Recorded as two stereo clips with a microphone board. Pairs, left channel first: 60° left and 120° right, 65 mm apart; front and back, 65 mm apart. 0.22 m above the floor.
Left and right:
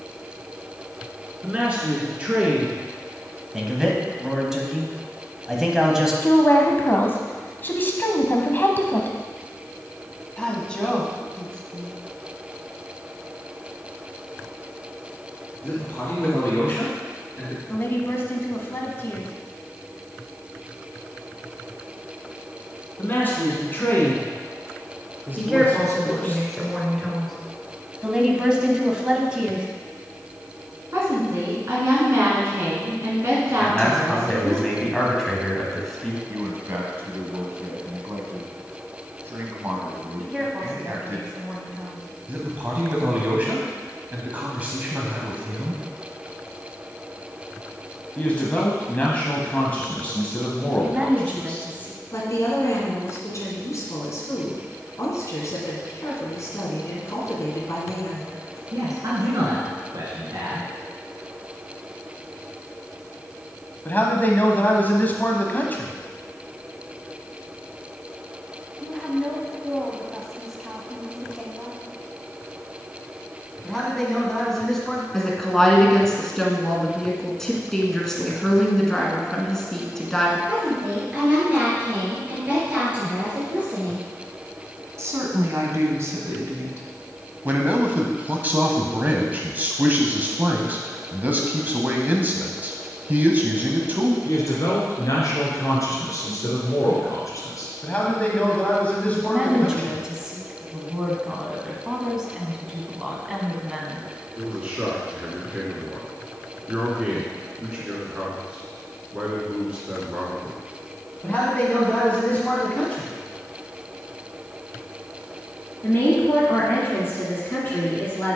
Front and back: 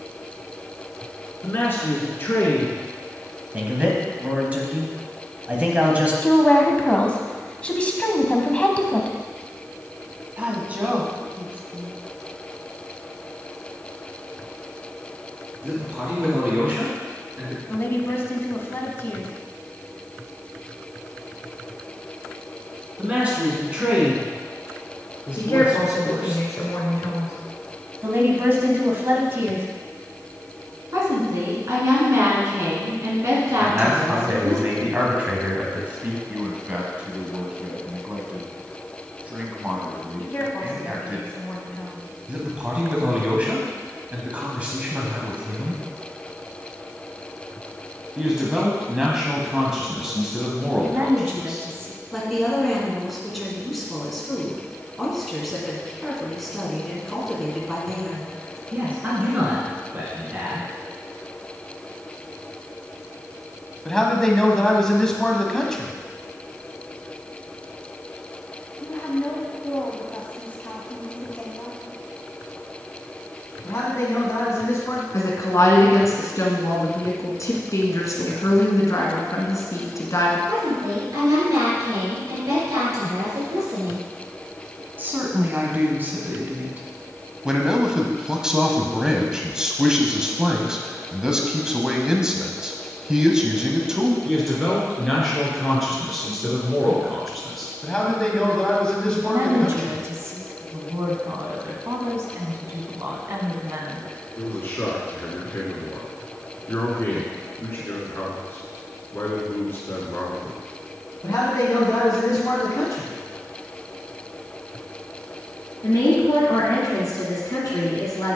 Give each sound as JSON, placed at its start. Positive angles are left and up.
{"t": 1.4, "sound": "a man speaking", "azimuth_deg": -50, "distance_m": 2.0}
{"t": 3.5, "sound": "a man speaking", "azimuth_deg": 170, "distance_m": 1.3}
{"t": 6.2, "sound": "a woman speaking", "azimuth_deg": 50, "distance_m": 1.1}
{"t": 10.4, "sound": "a woman speaking", "azimuth_deg": 130, "distance_m": 1.4}
{"t": 15.6, "sound": "a man speaking", "azimuth_deg": 120, "distance_m": 3.5}
{"t": 17.7, "sound": "a woman speaking", "azimuth_deg": 30, "distance_m": 1.3}
{"t": 23.0, "sound": "a man speaking", "azimuth_deg": 115, "distance_m": 2.5}
{"t": 25.4, "sound": "a woman speaking", "azimuth_deg": -30, "distance_m": 2.5}
{"t": 28.0, "sound": "a woman speaking", "azimuth_deg": 175, "distance_m": 1.4}
{"t": 30.9, "sound": "a woman speaking", "azimuth_deg": -160, "distance_m": 3.0}
{"t": 33.6, "sound": "a man speaking", "azimuth_deg": 140, "distance_m": 1.7}
{"t": 36.3, "sound": "a man speaking", "azimuth_deg": -125, "distance_m": 1.6}
{"t": 40.2, "sound": "a woman speaking", "azimuth_deg": -45, "distance_m": 1.7}
{"t": 42.3, "sound": "a man speaking", "azimuth_deg": -145, "distance_m": 1.3}
{"t": 48.2, "sound": "a man speaking", "azimuth_deg": 105, "distance_m": 1.1}
{"t": 50.7, "sound": "a woman speaking", "azimuth_deg": -175, "distance_m": 1.4}
{"t": 52.1, "sound": "a woman speaking", "azimuth_deg": 90, "distance_m": 2.5}
{"t": 58.7, "sound": "a man speaking", "azimuth_deg": -125, "distance_m": 2.5}
{"t": 63.9, "sound": "a man speaking", "azimuth_deg": 70, "distance_m": 1.2}
{"t": 68.8, "sound": "a woman speaking", "azimuth_deg": -30, "distance_m": 1.6}
{"t": 73.6, "sound": "a man speaking", "azimuth_deg": -20, "distance_m": 2.0}
{"t": 75.1, "sound": "a woman speaking", "azimuth_deg": -20, "distance_m": 1.8}
{"t": 80.5, "sound": "a woman speaking", "azimuth_deg": 175, "distance_m": 4.0}
{"t": 85.0, "sound": "a woman speaking", "azimuth_deg": -135, "distance_m": 1.5}
{"t": 87.5, "sound": "a man speaking", "azimuth_deg": -115, "distance_m": 1.1}
{"t": 94.2, "sound": "a man speaking", "azimuth_deg": 90, "distance_m": 3.0}
{"t": 97.8, "sound": "a man speaking", "azimuth_deg": 50, "distance_m": 1.7}
{"t": 99.1, "sound": "a woman speaking", "azimuth_deg": 165, "distance_m": 1.6}
{"t": 104.4, "sound": "a man speaking", "azimuth_deg": -50, "distance_m": 2.5}
{"t": 111.2, "sound": "a man speaking", "azimuth_deg": 0, "distance_m": 1.4}
{"t": 115.8, "sound": "a woman speaking", "azimuth_deg": 15, "distance_m": 2.0}